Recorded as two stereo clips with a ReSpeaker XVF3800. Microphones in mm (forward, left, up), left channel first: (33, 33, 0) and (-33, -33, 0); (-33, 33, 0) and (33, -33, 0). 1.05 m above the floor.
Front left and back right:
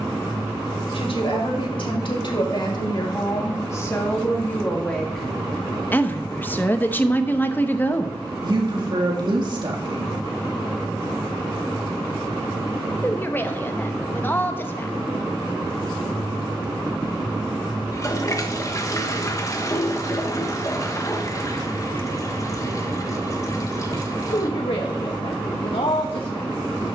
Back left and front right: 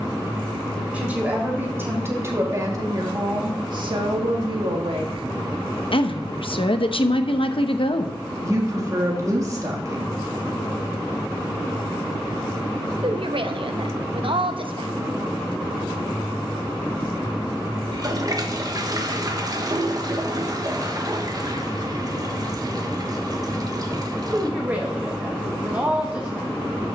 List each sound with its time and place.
0.9 s a woman speaking: 30° left, 3 m; by 5.3 s 40° right, 2 m
5.9 s a woman speaking: 115° left, 0.9 m
8.4 s a woman speaking: 100° right, 1.8 m
13.0 s a woman speaking: 25° right, 1.0 m
17.9 s a toilet flushing: 5° right, 1.2 m
24.3 s a woman speaking: 25° left, 1.0 m